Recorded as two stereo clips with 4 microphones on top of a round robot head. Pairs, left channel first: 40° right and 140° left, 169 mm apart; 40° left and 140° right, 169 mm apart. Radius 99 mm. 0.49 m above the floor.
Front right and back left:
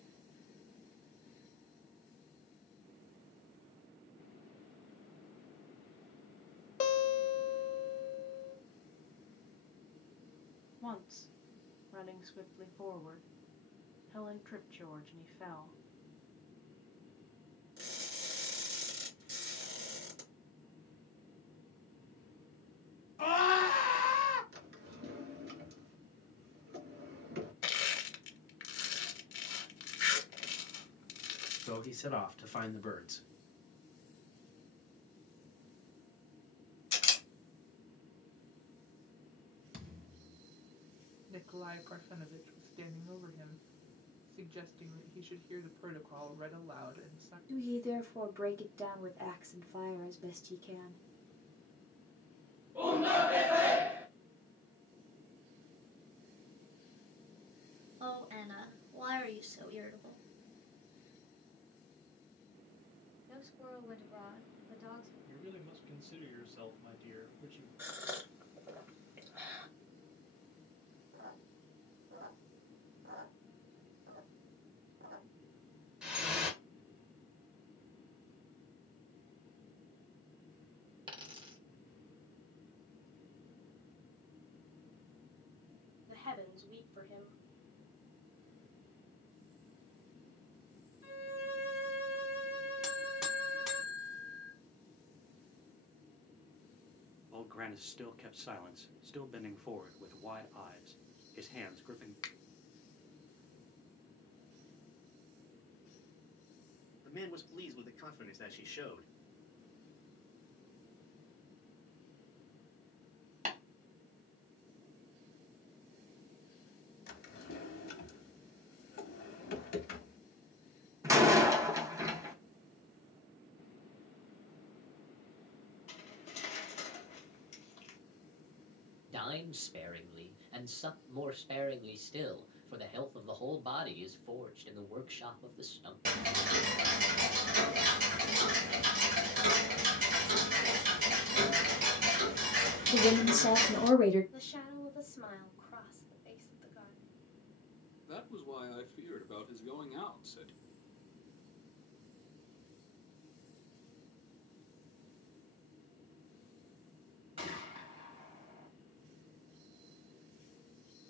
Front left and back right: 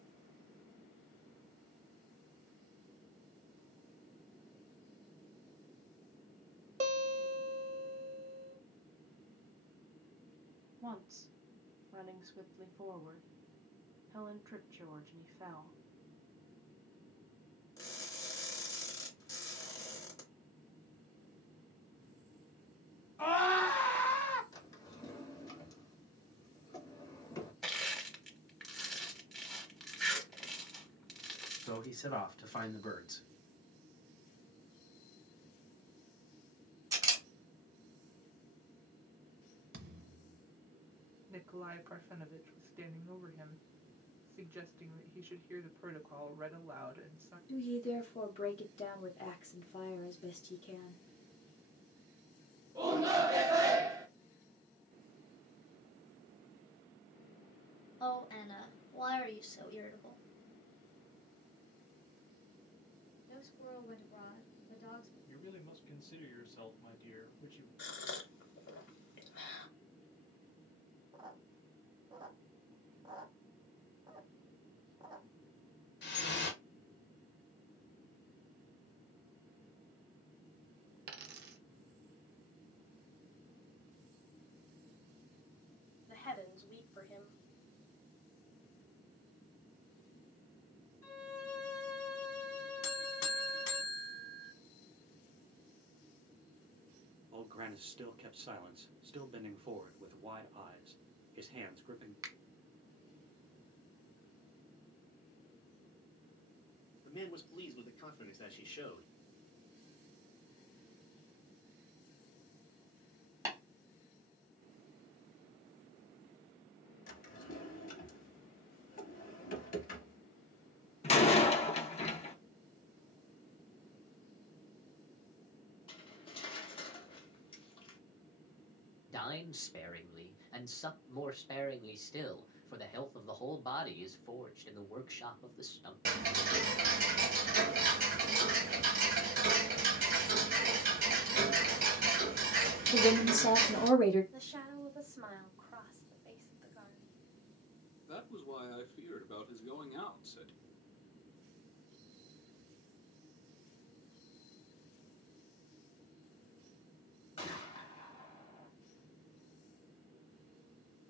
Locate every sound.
6.8 s a guitar: 85° right, 0.5 m
10.8 s a woman speaking: 115° right, 0.7 m
17.8 s crushing: 110° left, 1.1 m
23.2 s a scream: 35° right, 1.0 m
24.5 s a drawer: 110° left, 0.6 m
27.6 s crushing: 50° right, 0.6 m
31.6 s a man speaking: 20° right, 1.1 m
36.9 s a camera shutter: 80° right, 1.3 m
39.7 s a thud: 175° right, 0.8 m
41.3 s a woman speaking: 155° left, 0.8 m
47.5 s a woman speaking: 70° left, 0.9 m
52.8 s a shout: 160° right, 0.7 m
58.0 s a woman speaking: 100° left, 1.0 m
63.3 s a woman speaking: 65° left, 1.2 m
65.3 s a man speaking: 100° left, 1.6 m
67.8 s a gasp: 65° left, 0.8 m
71.1 s a squeak: 155° left, 0.8 m
76.0 s dripping: 55° left, 0.9 m
81.1 s a dropped coin: 160° right, 0.6 m
86.1 s a woman speaking: 115° left, 1.6 m
91.0 s a violin: 100° left, 1.4 m
92.8 s a buzzer: 55° left, 0.9 m
97.3 s a man speaking: 135° right, 0.8 m
102.2 s a finger snap: 85° right, 0.5 m
107.0 s a man speaking: 15° left, 1.2 m
113.5 s tapping: 155° left, 1.6 m
117.1 s a drawer: 5° right, 0.7 m
121.0 s a door slam: 75° left, 0.6 m
125.9 s cutlery clinking: 10° right, 0.6 m
129.1 s a man speaking: 100° left, 1.0 m
136.1 s ticking: straight behind, 0.9 m
142.9 s a woman speaking: 5° right, 1.3 m
144.3 s a woman speaking: 80° right, 1.1 m
148.1 s a man speaking: 5° left, 0.9 m
157.4 s a gunshot: 90° left, 1.8 m